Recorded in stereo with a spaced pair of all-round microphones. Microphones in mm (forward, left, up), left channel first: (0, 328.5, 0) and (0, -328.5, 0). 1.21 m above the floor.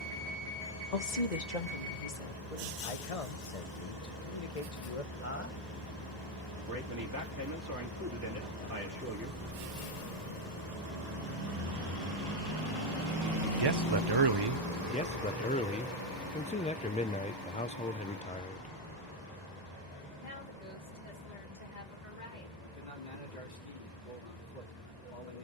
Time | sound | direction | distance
0.9 | a woman speaking | 75° left (ahead or behind) | 1.3 m
2.8 | a man speaking | 55° left (ahead or behind) | 1.0 m
5.2 | a man speaking | 20° left (ahead or behind) | 2.0 m
6.6 | a man speaking | 25° right (ahead or behind) | 2 m
13.5 | a man speaking | 35° right (ahead or behind) | 0.7 m
14.8 | a man speaking | 10° left (ahead or behind) | 0.6 m
20.2 | a woman speaking | 85° left | 4.5 m
22.6 | a man speaking | 80° left | 3 m